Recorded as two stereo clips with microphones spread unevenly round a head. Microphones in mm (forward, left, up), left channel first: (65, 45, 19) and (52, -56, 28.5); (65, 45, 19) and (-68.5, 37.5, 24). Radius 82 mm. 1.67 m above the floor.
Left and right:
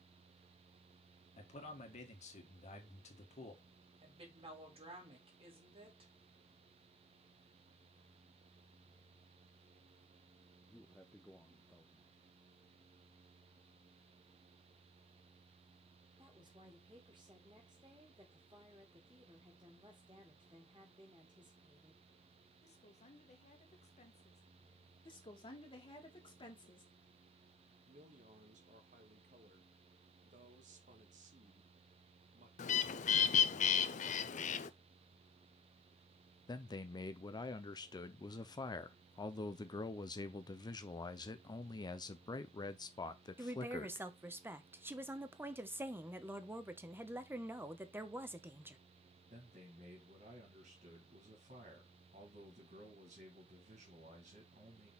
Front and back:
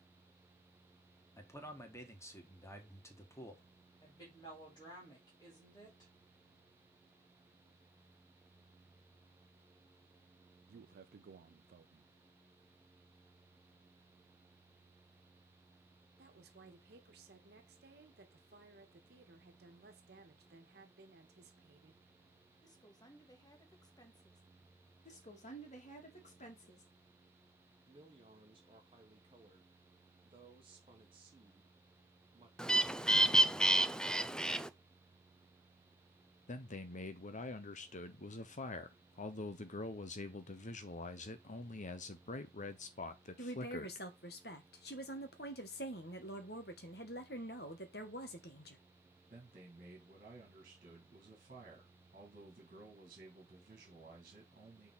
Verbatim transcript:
I put on my bathing suit and dived into the pool. A bit melodramatic, isn't it? You would have to go on without me. That was why the paper said next day that the fire at the theater had done less damage than had been anticipated. This goes under the head of expenses. This goes under the head of expenses. Mill yarns are highly colored. Those spun at sea much. Then they made what I understood was a fire, although the girl was able to visualize it only as a bright red spot that flickered. To repair her self-respect, she was on the point of saying that Lord Warburton had let her know that there was a danger. Then they made what I understood was a fire, although the girl was able to visualize it only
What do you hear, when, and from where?
1.4 s a man speaking: 75° left, 2.0 m
4.0 s a woman speaking: 65° right, 3.5 m
10.7 s a man speaking: 170° left, 0.6 m
16.2 s a woman speaking: 160° right, 1.4 m
22.6 s a woman speaking: 65° left, 1.8 m
25.1 s a woman speaking: 40° left, 2.5 m
27.9 s a man speaking: 115° right, 1.5 m
32.6 s a bird: 90° left, 0.5 m
36.5 s a man speaking: 35° left, 0.6 m
43.4 s a woman speaking: 30° right, 1.1 m
49.3 s a man speaking: 130° right, 2.5 m